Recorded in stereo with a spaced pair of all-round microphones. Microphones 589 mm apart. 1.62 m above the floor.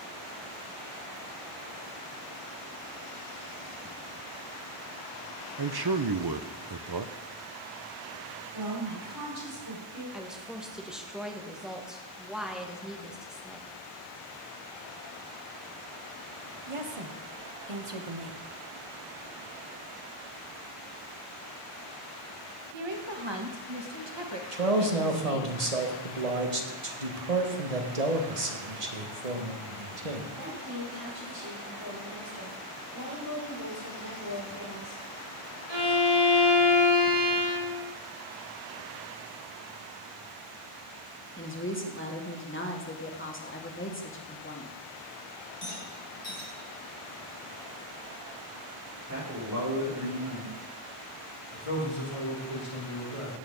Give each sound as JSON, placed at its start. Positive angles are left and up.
{"t": 5.6, "sound": "a man speaking", "side_deg": -40, "distance_m": 0.7}
{"t": 8.5, "sound": "a woman speaking", "side_deg": -50, "distance_m": 7.0}
{"t": 10.1, "sound": "a woman speaking", "side_deg": 0, "distance_m": 1.7}
{"t": 16.7, "sound": "a woman speaking", "side_deg": -55, "distance_m": 1.2}
{"t": 22.7, "sound": "a woman speaking", "side_deg": -45, "distance_m": 1.9}
{"t": 24.5, "sound": "a man speaking", "side_deg": -80, "distance_m": 1.8}
{"t": 30.4, "sound": "a woman speaking", "side_deg": -35, "distance_m": 6.0}
{"t": 35.7, "sound": "a violin", "side_deg": -75, "distance_m": 3.0}
{"t": 41.4, "sound": "a woman speaking", "side_deg": 20, "distance_m": 1.7}
{"t": 45.6, "sound": "a rattle", "side_deg": 40, "distance_m": 6.0}
{"t": 49.1, "sound": "a man speaking", "side_deg": -30, "distance_m": 7.0}
{"t": 51.5, "sound": "a man speaking", "side_deg": 55, "distance_m": 3.5}